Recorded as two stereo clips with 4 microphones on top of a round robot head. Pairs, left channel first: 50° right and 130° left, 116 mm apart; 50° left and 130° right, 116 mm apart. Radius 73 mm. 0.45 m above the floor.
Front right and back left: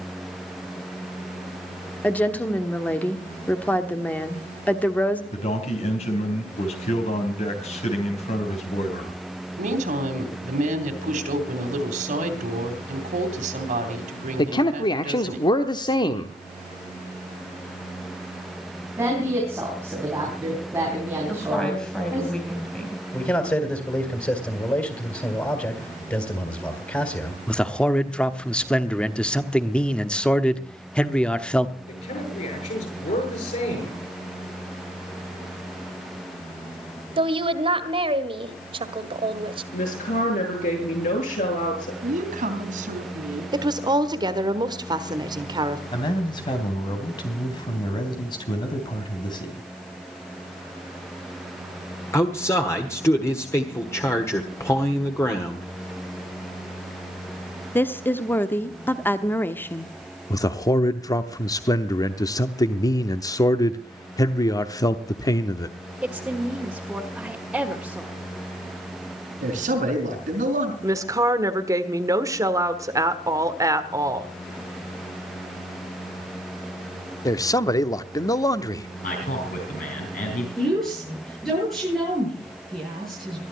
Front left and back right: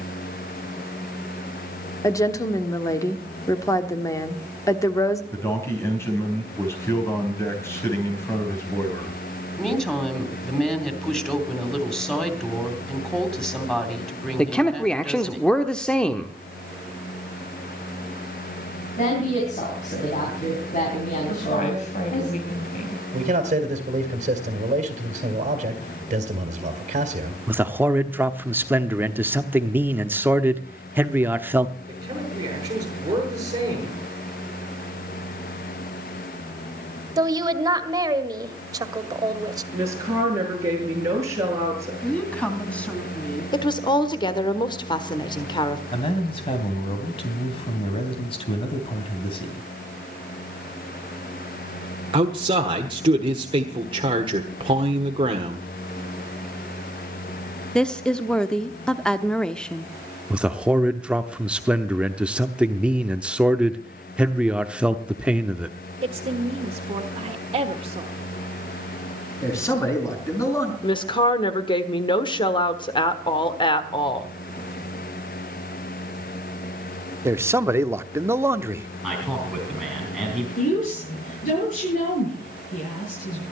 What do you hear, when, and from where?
2.0 s a woman speaking: 15° left, 1.5 m
5.3 s a man speaking: 20° right, 4 m
9.6 s a woman speaking: 135° left, 3 m
14.4 s a man speaking: 30° right, 1.1 m
19.0 s a woman speaking: 60° left, 4.5 m
21.3 s a woman speaking: 35° left, 4 m
23.1 s a man speaking: 115° right, 2.5 m
27.5 s a man speaking: 110° right, 1.1 m
31.9 s a man speaking: 75° right, 8.5 m
37.2 s a woman speaking: 170° left, 1.8 m
39.7 s a woman speaking: 65° right, 7.5 m
42.0 s a woman speaking: 125° left, 3 m
43.5 s a woman speaking: 85° left, 1.5 m
45.9 s a man speaking: 5° left, 3 m
52.1 s a man speaking: 110° right, 1.5 m
57.8 s a woman speaking: 20° right, 0.9 m
60.3 s a man speaking: 60° right, 0.8 m
66.0 s a woman speaking: 145° right, 1.6 m
69.4 s a man speaking: 115° left, 5 m
70.8 s a woman speaking: 75° left, 1.6 m
77.2 s a man speaking: 80° right, 0.8 m
79.0 s a man speaking: 40° right, 4.5 m
80.6 s a woman speaking: 40° left, 9.5 m